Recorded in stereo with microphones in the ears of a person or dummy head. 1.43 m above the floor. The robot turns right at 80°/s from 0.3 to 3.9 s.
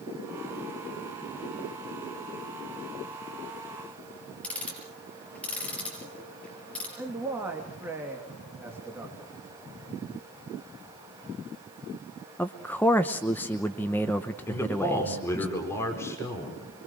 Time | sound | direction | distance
4.4 | ticking | 5° left (ahead or behind) | 8.5 m
7.0 | a man speaking | 10° right (ahead or behind) | 3 m
12.4 | a man speaking | 10° left (ahead or behind) | 0.9 m
14.5 | a man speaking | 15° left (ahead or behind) | 5 m